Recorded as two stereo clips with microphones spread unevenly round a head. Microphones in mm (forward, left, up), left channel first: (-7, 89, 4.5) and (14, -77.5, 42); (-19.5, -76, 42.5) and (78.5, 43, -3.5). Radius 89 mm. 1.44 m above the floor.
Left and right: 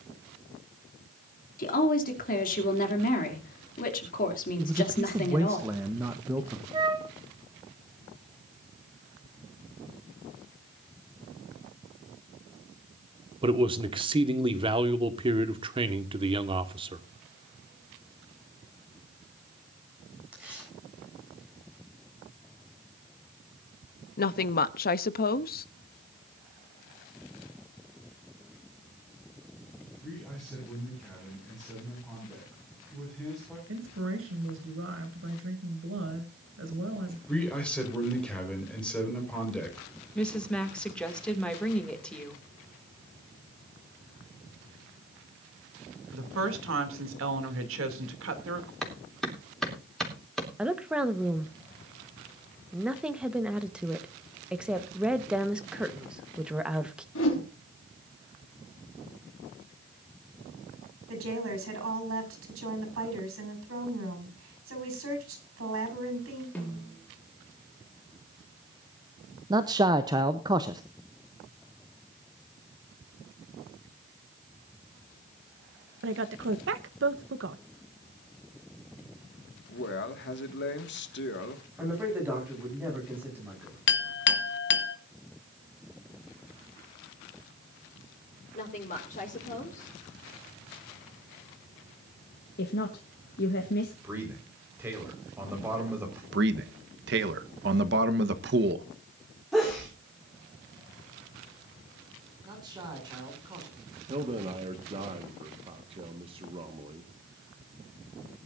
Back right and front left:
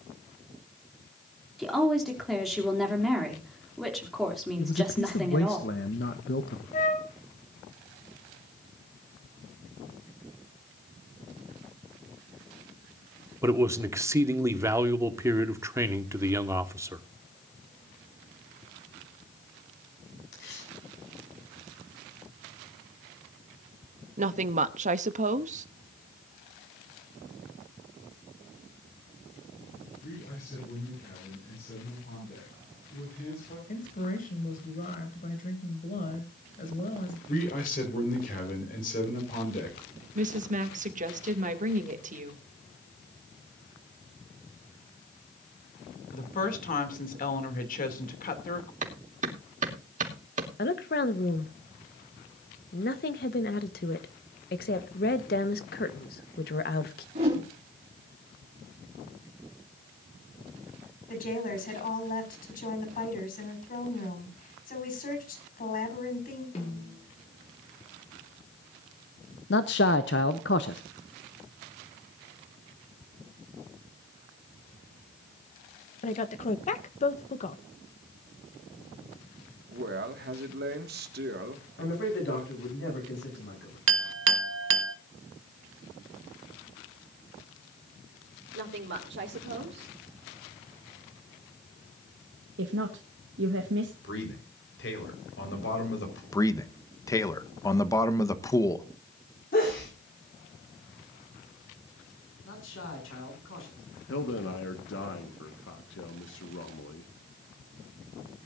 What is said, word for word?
She always declares she will never marry, which, of course, means just nothing at all. It's a wasteland not built on. But it was an exceedingly valuable period of training to the young officer. Nothing much, I suppose? I said when you cabin and set him on deck. With hands tucked. Inspiration was derived by drinking blood, as well as... Read, I said we're in the cabin and set him upon deck. Missus Mack suggested my bringing it to you. For the first time since Eleanor had chosen to cut their... I looked around the room. Nothing had been added to it, except red damask curtains, which were out of key. The jailers had all left to join the fighters in the throne room, so we searched the labyrinthine... Not shy, child. Cautious. When I got the clothes back, both were gone. Well, has it lain still? I'm afraid the doctor would never consent to my going. Nothing much, I suppose? If not, you have missed... Breathing. Taylor, on the bottom of the... Breathing. Taylor, on the bottom of the pool. Not shy, child. Cautious. Hilda and I are dying for a cocktail, Mister Romilly.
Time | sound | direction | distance
1.6 | a woman speaking | 140° left | 3 m
4.6 | a man speaking | 155° right | 1.0 m
6.7 | a flute | 135° right | 0.8 m
13.4 | a man speaking | 20° right | 1.5 m
20.3 | tearing paper | 165° right | 8 m
24.2 | a woman speaking | 80° left | 0.7 m
30.0 | a man speaking | 175° right | 8 m
33.7 | a woman speaking | 95° right | 6 m
37.3 | a man speaking | straight behind | 4.5 m
40.1 | a woman speaking | 15° left | 2 m
46.1 | a woman speaking | 95° right | 2.5 m
48.8 | a clap | 5° left | 3 m
50.6 | a woman speaking | 165° right | 1.2 m
57.1 | a whoosh | 110° left | 5.5 m
61.1 | a woman speaking | 95° right | 6 m
66.5 | a snare drum | straight behind | 4 m
69.5 | a man speaking | 150° right | 0.7 m
76.0 | a woman speaking | 95° right | 1.0 m
79.7 | a man speaking | 80° left | 1.9 m
81.8 | a man speaking | 160° right | 7.5 m
83.9 | a clink | 70° left | 0.8 m
88.5 | a woman speaking | 50° left | 3.5 m
92.6 | a woman speaking | 65° left | 1.5 m
94.0 | a man speaking | 160° right | 4.5 m
96.3 | a man speaking | 65° right | 1.1 m
99.5 | a sneeze | 170° right | 3.5 m
102.4 | a man speaking | 150° right | 6.5 m
104.1 | a man speaking | 140° right | 1.5 m